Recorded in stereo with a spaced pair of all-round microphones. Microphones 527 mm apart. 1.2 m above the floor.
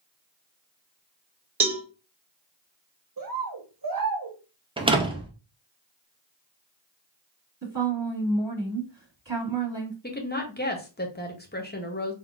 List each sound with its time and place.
1.6 s a cowbell: 65° right (ahead or behind), 0.8 m
3.2 s a bird: 45° right (ahead or behind), 0.7 m
4.8 s a door slam: 10° right (ahead or behind), 0.6 m
7.6 s a woman speaking: 40° right (ahead or behind), 2 m
10.0 s a woman speaking: 20° left (ahead or behind), 0.7 m